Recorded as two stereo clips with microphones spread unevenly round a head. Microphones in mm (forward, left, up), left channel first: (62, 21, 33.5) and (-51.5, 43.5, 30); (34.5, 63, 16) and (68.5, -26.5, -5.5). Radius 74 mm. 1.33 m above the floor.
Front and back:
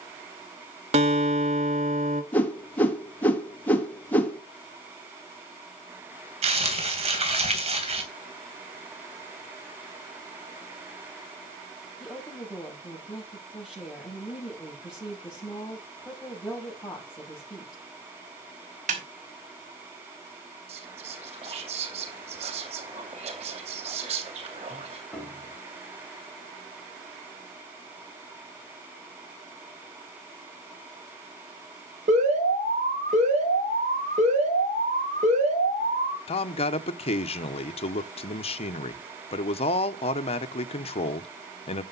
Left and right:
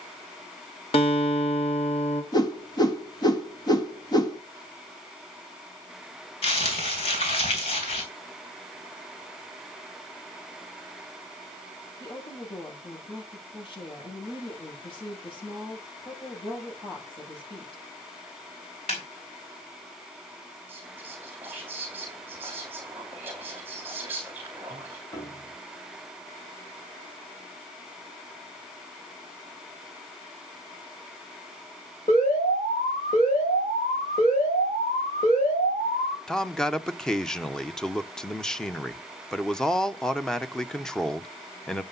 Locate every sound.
0.9 s a guitar: 140° left, 1.4 m
2.3 s a whoosh: 65° left, 1.8 m
6.4 s crumpling: 135° left, 3 m
12.0 s a woman speaking: 80° left, 7 m
18.9 s a snare drum: 155° left, 3.5 m
20.7 s whispering: 145° right, 3 m
25.1 s a piano: 75° left, 1.8 m
32.1 s an alarm: 155° left, 6.5 m
36.3 s a man speaking: 25° left, 0.9 m